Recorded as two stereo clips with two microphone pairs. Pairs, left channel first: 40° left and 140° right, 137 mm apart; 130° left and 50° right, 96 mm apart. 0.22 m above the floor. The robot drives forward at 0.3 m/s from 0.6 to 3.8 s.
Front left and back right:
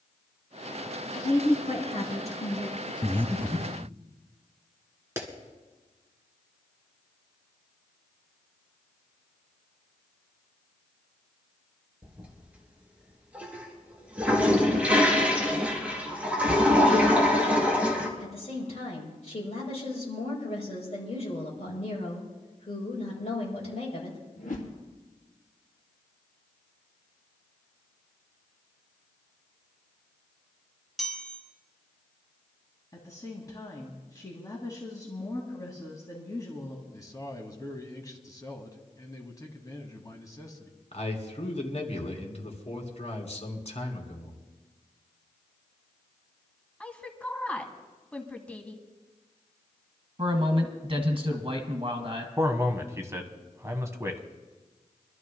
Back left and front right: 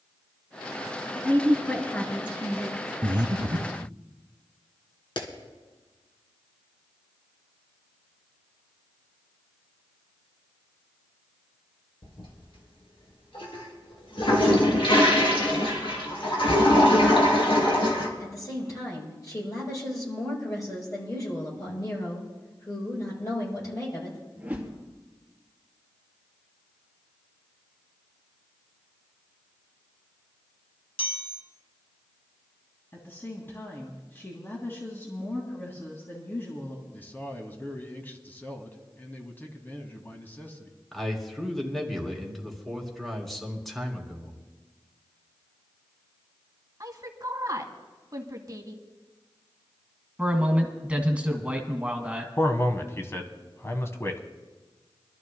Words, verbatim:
It made me quite happy to kind of Mhm. At the same time, she lavishes more caresses than usual upon Nero, who, not knowing what to make of it, At the same time, she lavishes more caresses than usual. They saw I was very anxious to sell it, and they would take advantage of my necessity. I threw the nebula into the fourth drive some time ago. I forgot, whimpered Davy. For a moment, Denton stood white and wild eyed. For a moment, he said, I must wait.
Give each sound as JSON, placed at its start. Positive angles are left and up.
{"t": 1.1, "sound": "a woman speaking", "azimuth_deg": 55, "distance_m": 2.5}
{"t": 3.0, "sound": "breathing", "azimuth_deg": -35, "distance_m": 1.1}
{"t": 5.2, "sound": "a clap", "azimuth_deg": 150, "distance_m": 2.0}
{"t": 12.0, "sound": "a toilet flushing", "azimuth_deg": 140, "distance_m": 2.5}
{"t": 18.2, "sound": "a woman speaking", "azimuth_deg": 80, "distance_m": 6.0}
{"t": 24.4, "sound": "a whoosh", "azimuth_deg": 25, "distance_m": 2.5}
{"t": 31.0, "sound": "a chime", "azimuth_deg": 125, "distance_m": 3.0}
{"t": 32.9, "sound": "a woman speaking", "azimuth_deg": 80, "distance_m": 1.9}
{"t": 36.9, "sound": "a man speaking", "azimuth_deg": 75, "distance_m": 1.6}
{"t": 40.9, "sound": "a man speaking", "azimuth_deg": 40, "distance_m": 2.5}
{"t": 46.8, "sound": "a woman speaking", "azimuth_deg": -35, "distance_m": 1.6}
{"t": 50.2, "sound": "a man speaking", "azimuth_deg": -120, "distance_m": 1.8}
{"t": 52.4, "sound": "a man speaking", "azimuth_deg": 165, "distance_m": 1.1}